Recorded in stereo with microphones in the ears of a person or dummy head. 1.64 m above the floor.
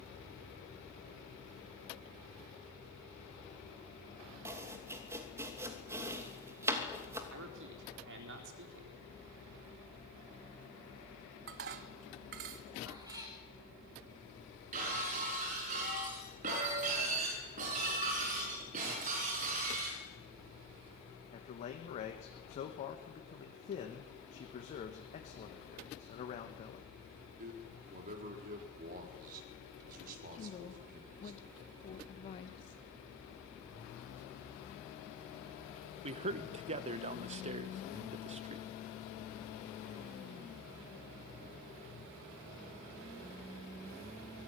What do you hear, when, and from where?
4.5 s chopping: 15° right (ahead or behind), 3 m
7.3 s a man speaking: 65° right (ahead or behind), 4 m
11.5 s dishes clattering: 50° right (ahead or behind), 1.0 m
12.8 s a cat meowing: 20° right (ahead or behind), 4 m
14.7 s breaking glass: 45° right (ahead or behind), 7 m
21.3 s a man speaking: 40° left (ahead or behind), 2 m
27.4 s a man speaking: 50° right (ahead or behind), 4 m
30.3 s a woman speaking: 30° left (ahead or behind), 1.8 m
36.0 s a man speaking: 30° right (ahead or behind), 0.8 m